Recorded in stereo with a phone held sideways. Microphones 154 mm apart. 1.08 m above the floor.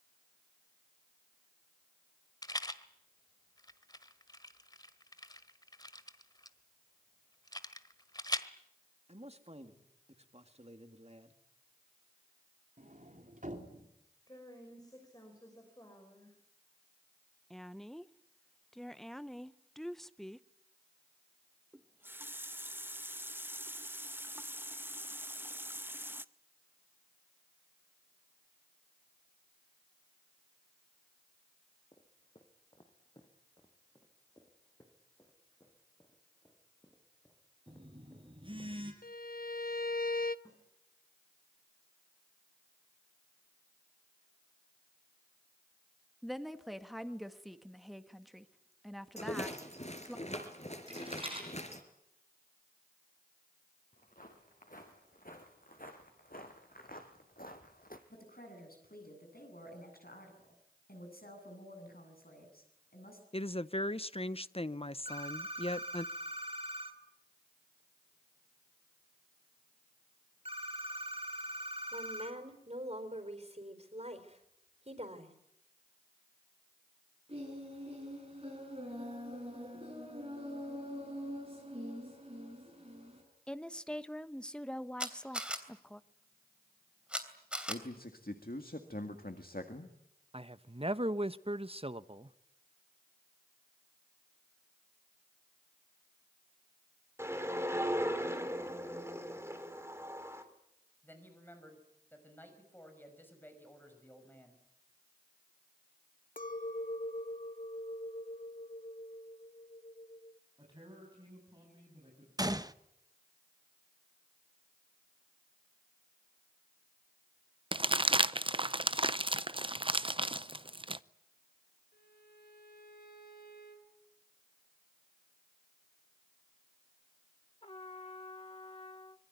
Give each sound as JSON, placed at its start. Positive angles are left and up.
{"t": 2.4, "sound": "a rattle", "side_deg": 25, "distance_m": 1.5}
{"t": 9.1, "sound": "a man speaking", "side_deg": -45, "distance_m": 2.5}
{"t": 12.8, "sound": "a sliding door", "side_deg": -55, "distance_m": 3.5}
{"t": 14.3, "sound": "a woman speaking", "side_deg": 25, "distance_m": 5.5}
{"t": 17.5, "sound": "a woman speaking", "side_deg": 0, "distance_m": 0.8}
{"t": 21.7, "sound": "a running tap", "side_deg": -15, "distance_m": 0.7}
{"t": 31.9, "sound": "footsteps", "side_deg": 35, "distance_m": 3.5}
{"t": 37.7, "sound": "a phone buzzing", "side_deg": -35, "distance_m": 4.0}
{"t": 39.0, "sound": "a violin", "side_deg": 75, "distance_m": 0.8}
{"t": 40.5, "sound": "a snare drum", "side_deg": 20, "distance_m": 6.5}
{"t": 46.2, "sound": "a woman speaking", "side_deg": 0, "distance_m": 1.7}
{"t": 49.2, "sound": "a rattle", "side_deg": 45, "distance_m": 3.5}
{"t": 50.9, "sound": "a rattle", "side_deg": -35, "distance_m": 8.0}
{"t": 53.9, "sound": "footsteps", "side_deg": 65, "distance_m": 7.5}
{"t": 58.1, "sound": "a woman speaking", "side_deg": 80, "distance_m": 8.5}
{"t": 63.3, "sound": "a woman speaking", "side_deg": 40, "distance_m": 0.7}
{"t": 65.0, "sound": "a phone ringing", "side_deg": -40, "distance_m": 3.0}
{"t": 71.9, "sound": "a woman speaking", "side_deg": -45, "distance_m": 4.0}
{"t": 77.3, "sound": "singing", "side_deg": -35, "distance_m": 9.5}
{"t": 83.5, "sound": "a woman speaking", "side_deg": 5, "distance_m": 1.1}
{"t": 85.0, "sound": "a camera shutter", "side_deg": -5, "distance_m": 3.0}
{"t": 87.7, "sound": "a man speaking", "side_deg": 75, "distance_m": 1.9}
{"t": 90.3, "sound": "a man speaking", "side_deg": -40, "distance_m": 0.8}
{"t": 97.2, "sound": "a whoosh", "side_deg": -15, "distance_m": 3.0}
{"t": 101.0, "sound": "a man speaking", "side_deg": 15, "distance_m": 6.5}
{"t": 106.4, "sound": "a clink", "side_deg": 60, "distance_m": 0.8}
{"t": 110.6, "sound": "a man speaking", "side_deg": -30, "distance_m": 7.0}
{"t": 112.4, "sound": "a gunshot", "side_deg": -25, "distance_m": 0.9}
{"t": 117.7, "sound": "crumpling", "side_deg": -35, "distance_m": 0.6}
{"t": 121.9, "sound": "a violin", "side_deg": 85, "distance_m": 3.5}
{"t": 127.6, "sound": "a trumpet", "side_deg": 40, "distance_m": 1.2}